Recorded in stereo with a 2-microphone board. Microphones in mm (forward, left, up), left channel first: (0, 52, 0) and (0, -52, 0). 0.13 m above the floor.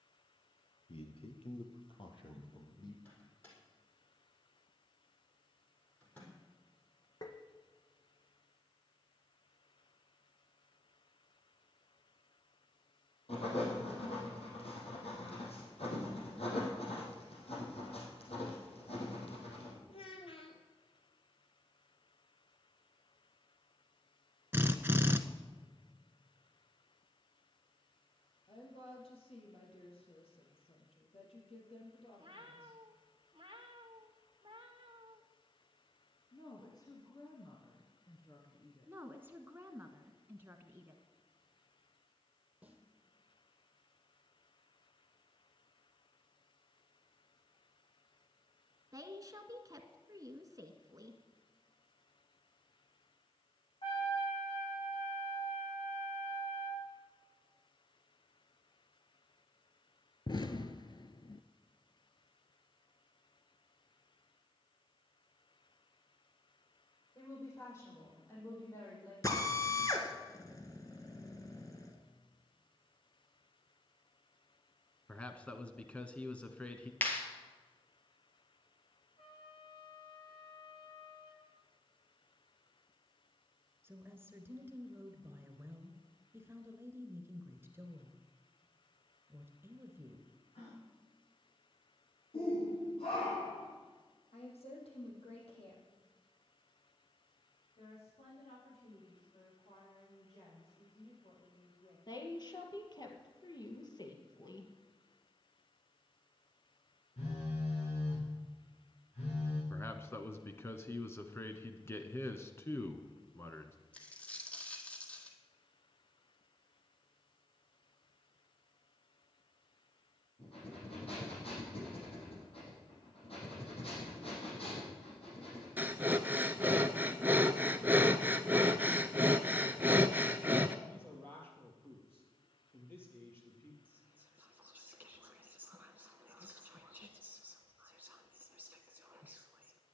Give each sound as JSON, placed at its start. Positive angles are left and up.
{"t": 0.9, "sound": "a man speaking", "side_deg": 60, "distance_m": 2.0}
{"t": 3.0, "sound": "a microwave", "side_deg": 20, "distance_m": 4.0}
{"t": 7.2, "sound": "tapping", "side_deg": 40, "distance_m": 1.9}
{"t": 13.3, "sound": "writing", "side_deg": 75, "distance_m": 4.5}
{"t": 19.9, "sound": "a child speaking", "side_deg": 65, "distance_m": 2.5}
{"t": 24.5, "sound": "a drill", "side_deg": -25, "distance_m": 0.7}
{"t": 28.5, "sound": "a woman speaking", "side_deg": 65, "distance_m": 4.0}
{"t": 32.2, "sound": "a cat meowing", "side_deg": -45, "distance_m": 2.0}
{"t": 36.3, "sound": "a woman speaking", "side_deg": 40, "distance_m": 2.0}
{"t": 38.9, "sound": "a woman speaking", "side_deg": -20, "distance_m": 1.1}
{"t": 42.6, "sound": "a snare drum", "side_deg": -10, "distance_m": 2.5}
{"t": 48.9, "sound": "a woman speaking", "side_deg": -35, "distance_m": 1.4}
{"t": 53.8, "sound": "a trumpet", "side_deg": 65, "distance_m": 5.5}
{"t": 60.3, "sound": "an explosion", "side_deg": 50, "distance_m": 0.7}
{"t": 67.2, "sound": "a woman speaking", "side_deg": 35, "distance_m": 6.5}
{"t": 69.2, "sound": "a drill", "side_deg": 30, "distance_m": 2.0}
{"t": 75.1, "sound": "a man speaking", "side_deg": 15, "distance_m": 1.1}
{"t": 77.0, "sound": "a clap", "side_deg": 20, "distance_m": 2.0}
{"t": 79.2, "sound": "a trumpet", "side_deg": 75, "distance_m": 9.0}
{"t": 83.8, "sound": "a woman speaking", "side_deg": -25, "distance_m": 1.8}
{"t": 90.5, "sound": "a gasp", "side_deg": 80, "distance_m": 6.5}
{"t": 92.3, "sound": "a shout", "side_deg": 65, "distance_m": 6.5}
{"t": 94.3, "sound": "a woman speaking", "side_deg": 75, "distance_m": 5.5}
{"t": 97.8, "sound": "a woman speaking", "side_deg": 75, "distance_m": 8.0}
{"t": 102.1, "sound": "a woman speaking", "side_deg": 45, "distance_m": 2.5}
{"t": 107.2, "sound": "a phone buzzing", "side_deg": 80, "distance_m": 7.5}
{"t": 109.7, "sound": "a man speaking", "side_deg": 25, "distance_m": 1.2}
{"t": 113.9, "sound": "a dropped coin", "side_deg": 10, "distance_m": 1.7}
{"t": 120.4, "sound": "breathing", "side_deg": 65, "distance_m": 6.0}
{"t": 125.8, "sound": "breathing", "side_deg": -20, "distance_m": 0.7}
{"t": 130.8, "sound": "a man speaking", "side_deg": 20, "distance_m": 3.5}
{"t": 133.8, "sound": "whispering", "side_deg": -20, "distance_m": 1.1}